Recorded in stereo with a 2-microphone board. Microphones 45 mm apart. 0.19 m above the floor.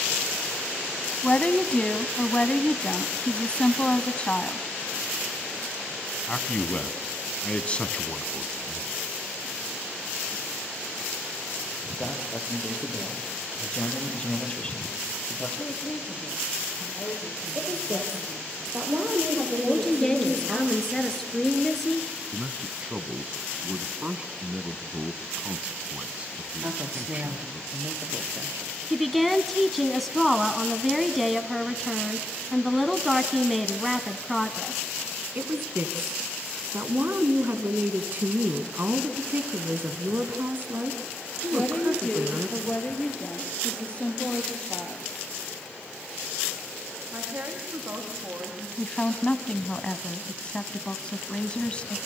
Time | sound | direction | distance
1.2 | a woman speaking | 25° left (ahead or behind) | 1.1 m
6.3 | a man speaking | 25° left (ahead or behind) | 1.4 m
12.0 | a man speaking | 20° left (ahead or behind) | 5.5 m
15.6 | a woman speaking | 65° left (ahead or behind) | 7.5 m
17.6 | a woman speaking | 35° right (ahead or behind) | 7 m
19.6 | a woman speaking | 10° left (ahead or behind) | 3 m
22.3 | a man speaking | 30° right (ahead or behind) | 1.2 m
26.6 | a woman speaking | 70° right (ahead or behind) | 4 m
28.9 | a woman speaking | centre (ahead or behind) | 1.2 m
35.4 | a woman speaking | 45° right (ahead or behind) | 2.0 m
41.5 | a woman speaking | 25° left (ahead or behind) | 4.5 m
47.1 | a woman speaking | 50° right (ahead or behind) | 8.5 m
48.8 | a woman speaking | 25° left (ahead or behind) | 1.4 m